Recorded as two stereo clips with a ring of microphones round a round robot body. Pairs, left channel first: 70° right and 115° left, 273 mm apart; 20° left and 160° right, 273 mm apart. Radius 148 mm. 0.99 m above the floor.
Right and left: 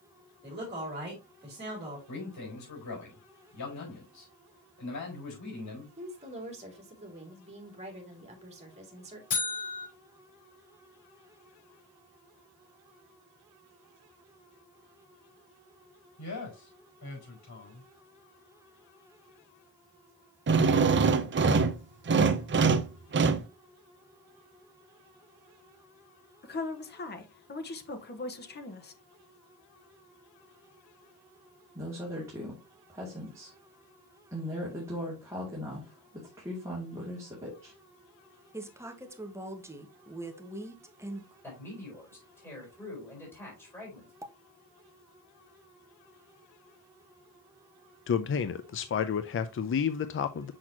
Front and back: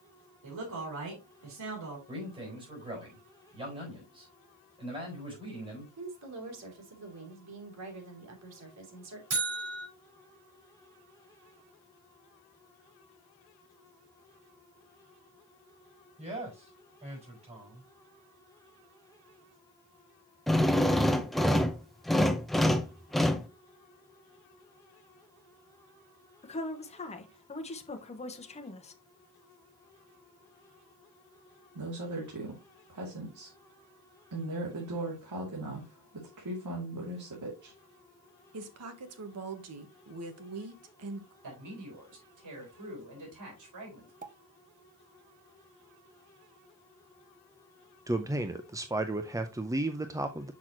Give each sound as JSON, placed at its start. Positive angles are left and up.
{"t": 0.4, "sound": "a man speaking", "azimuth_deg": 180, "distance_m": 3.0}
{"t": 2.1, "sound": "a man speaking", "azimuth_deg": -85, "distance_m": 4.5}
{"t": 6.0, "sound": "a woman speaking", "azimuth_deg": 180, "distance_m": 2.5}
{"t": 9.3, "sound": "a buzzer", "azimuth_deg": -125, "distance_m": 4.5}
{"t": 16.2, "sound": "a man speaking", "azimuth_deg": -95, "distance_m": 5.0}
{"t": 20.5, "sound": "a drill", "azimuth_deg": 110, "distance_m": 0.7}
{"t": 26.4, "sound": "a woman speaking", "azimuth_deg": -35, "distance_m": 1.1}
{"t": 31.8, "sound": "a woman speaking", "azimuth_deg": -170, "distance_m": 2.5}
{"t": 38.5, "sound": "a woman speaking", "azimuth_deg": -170, "distance_m": 1.4}
{"t": 41.4, "sound": "a man speaking", "azimuth_deg": -150, "distance_m": 4.0}
{"t": 44.2, "sound": "a pop", "azimuth_deg": 180, "distance_m": 0.9}
{"t": 48.1, "sound": "a man speaking", "azimuth_deg": -85, "distance_m": 0.5}